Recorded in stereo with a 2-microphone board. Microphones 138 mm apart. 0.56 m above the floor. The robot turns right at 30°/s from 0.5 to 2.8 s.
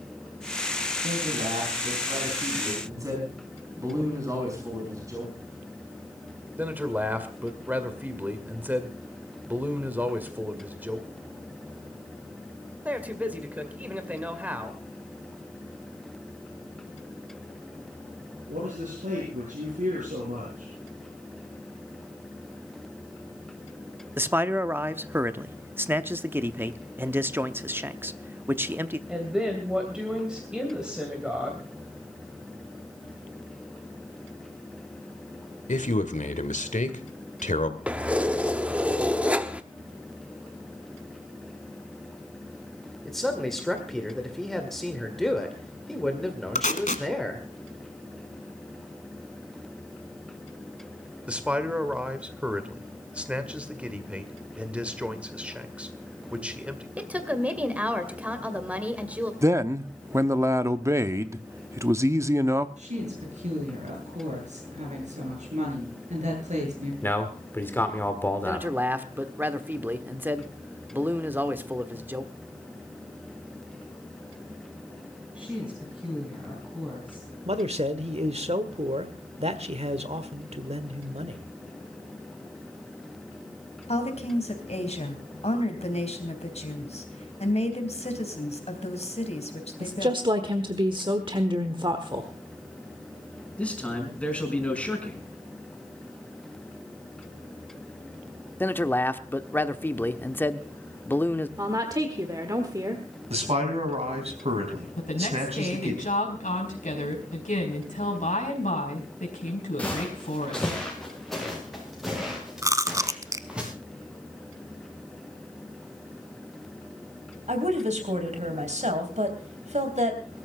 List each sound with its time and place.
1.0 s a man speaking: 75° right, 5.5 m; by 5.3 s 25° right, 5.5 m
6.6 s a man speaking: 15° right (ahead or behind), 2 m
12.8 s a man speaking: 10° right (ahead or behind), 2.5 m
18.5 s a man speaking: 70° right (ahead or behind), 7.5 m
24.2 s a man speaking: 15° right (ahead or behind), 0.7 m
29.1 s a woman speaking: 5° right (ahead or behind), 3 m
35.7 s a man speaking: 65° left (ahead or behind), 1.7 m
37.9 s keys jangling: 10° right (ahead or behind), 0.8 m
43.0 s a man speaking: centre (ahead or behind), 2 m
46.5 s tape being pulled: 70° left (ahead or behind), 1.4 m
51.3 s a man speaking: 10° right (ahead or behind), 1.8 m
57.0 s a woman speaking: 10° right (ahead or behind), 2.5 m
59.4 s a man speaking: 20° right (ahead or behind), 0.7 m
62.8 s a woman speaking: 60° right (ahead or behind), 8.5 m
67.0 s a man speaking: 15° left (ahead or behind), 1.8 m
68.5 s a man speaking: 15° right (ahead or behind), 1.2 m
75.3 s a woman speaking: 10° right (ahead or behind), 5 m
77.5 s a man speaking: 50° right (ahead or behind), 1.5 m
83.9 s a woman speaking: 50° left (ahead or behind), 3.5 m
89.8 s a woman speaking: 35° right (ahead or behind), 1.2 m
93.6 s a man speaking: 10° left (ahead or behind), 5 m
98.6 s a man speaking: 15° left (ahead or behind), 1.0 m
101.6 s a woman speaking: 25° right (ahead or behind), 1.6 m
103.3 s a man speaking: 50° right (ahead or behind), 4.5 m
105.0 s a woman speaking: 70° left (ahead or behind), 4.5 m
109.8 s footsteps: 10° left (ahead or behind), 4.5 m; by 113.6 s 5° right (ahead or behind), 6 m
112.6 s chewing: 25° right (ahead or behind), 0.7 m
117.5 s a woman speaking: 55° right (ahead or behind), 3 m